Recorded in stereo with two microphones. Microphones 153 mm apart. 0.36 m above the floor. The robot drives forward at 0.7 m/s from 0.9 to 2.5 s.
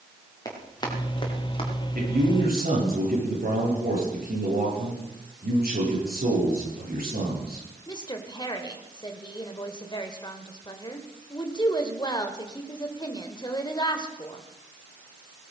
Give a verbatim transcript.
If you and your sons will give the brown horse the key to Laughlin, you shall get the souls of your sons. Mister Parrot, said he in a voice of very strong displeasure, would do as well to keep his opinion till it is asked for.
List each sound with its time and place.
0.5 s running footsteps: 25° left (ahead or behind), 5.5 m; by 1.7 s 35° left (ahead or behind), 5.5 m
1.9 s a man speaking: 80° right, 8.5 m
7.9 s a woman speaking: 30° left (ahead or behind), 1.6 m